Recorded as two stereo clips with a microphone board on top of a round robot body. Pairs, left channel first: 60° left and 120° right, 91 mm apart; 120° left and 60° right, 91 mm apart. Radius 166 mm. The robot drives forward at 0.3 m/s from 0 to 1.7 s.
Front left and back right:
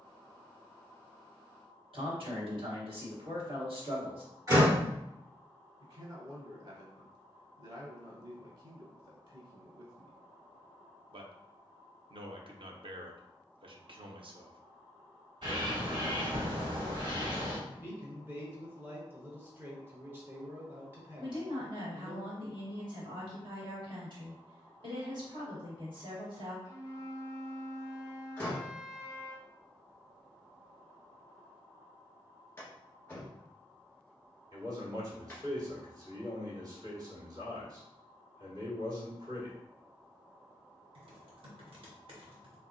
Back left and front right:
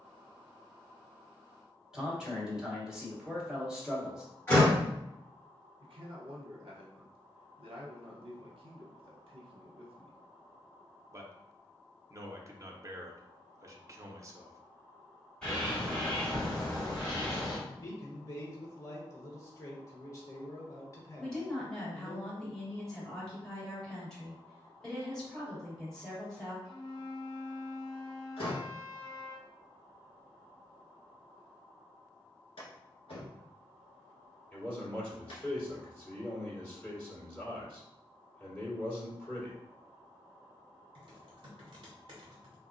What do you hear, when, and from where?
1.9 s a man speaking: 140° right, 1.0 m
4.5 s a door slam: 175° right, 2.0 m
5.8 s a man speaking: 90° right, 0.7 m
11.1 s a man speaking: 110° right, 0.6 m
15.4 s a bird: 160° right, 1.5 m
17.7 s a man speaking: 175° left, 0.9 m
21.2 s a woman speaking: 155° right, 1.4 m
26.6 s a flute: 175° left, 1.9 m
28.4 s a door slam: 130° left, 1.1 m
34.5 s a man speaking: 165° right, 1.5 m
41.0 s typing on a keyboard: 95° right, 0.5 m